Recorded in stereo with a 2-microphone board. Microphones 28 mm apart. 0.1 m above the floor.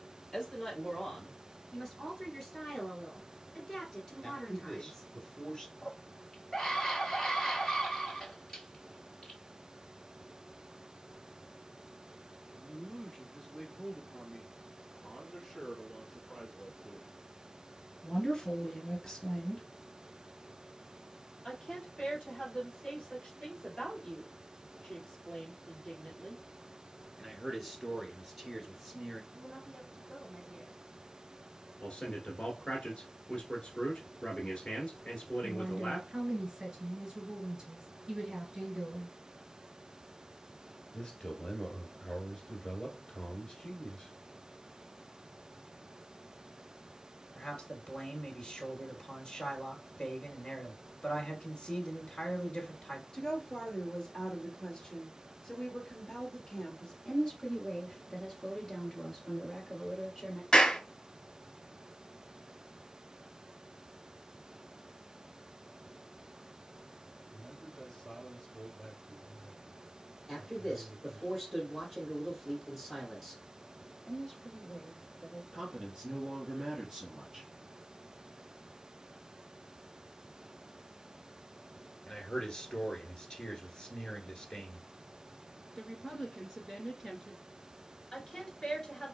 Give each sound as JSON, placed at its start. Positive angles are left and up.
{"t": 0.3, "sound": "a man speaking", "side_deg": 5, "distance_m": 2.5}
{"t": 1.7, "sound": "a woman speaking", "side_deg": 5, "distance_m": 2.0}
{"t": 4.2, "sound": "a man speaking", "side_deg": 25, "distance_m": 1.9}
{"t": 5.8, "sound": "a scream", "side_deg": 15, "distance_m": 1.7}
{"t": 12.6, "sound": "a man speaking", "side_deg": 10, "distance_m": 1.2}
{"t": 14.9, "sound": "a man speaking", "side_deg": -10, "distance_m": 1.9}
{"t": 18.0, "sound": "a woman speaking", "side_deg": 30, "distance_m": 1.8}
{"t": 21.4, "sound": "a woman speaking", "side_deg": 15, "distance_m": 2.0}
{"t": 27.2, "sound": "a man speaking", "side_deg": 0, "distance_m": 1.4}
{"t": 29.3, "sound": "a woman speaking", "side_deg": -20, "distance_m": 1.6}
{"t": 31.8, "sound": "a man speaking", "side_deg": 25, "distance_m": 1.2}
{"t": 35.4, "sound": "a woman speaking", "side_deg": -25, "distance_m": 1.3}
{"t": 40.9, "sound": "a man speaking", "side_deg": 20, "distance_m": 1.6}
{"t": 47.4, "sound": "a man speaking", "side_deg": 30, "distance_m": 1.6}
{"t": 53.1, "sound": "a woman speaking", "side_deg": 25, "distance_m": 1.5}
{"t": 57.0, "sound": "a woman speaking", "side_deg": 5, "distance_m": 2.0}
{"t": 60.5, "sound": "a clap", "side_deg": 25, "distance_m": 1.1}
{"t": 67.3, "sound": "a man speaking", "side_deg": 10, "distance_m": 3.0}
{"t": 70.3, "sound": "a man speaking", "side_deg": 5, "distance_m": 2.5}
{"t": 74.0, "sound": "a woman speaking", "side_deg": 0, "distance_m": 1.9}
{"t": 75.5, "sound": "a man speaking", "side_deg": -15, "distance_m": 1.9}
{"t": 82.1, "sound": "a man speaking", "side_deg": 30, "distance_m": 1.3}
{"t": 85.8, "sound": "a woman speaking", "side_deg": -10, "distance_m": 1.5}
{"t": 88.1, "sound": "a woman speaking", "side_deg": 30, "distance_m": 1.7}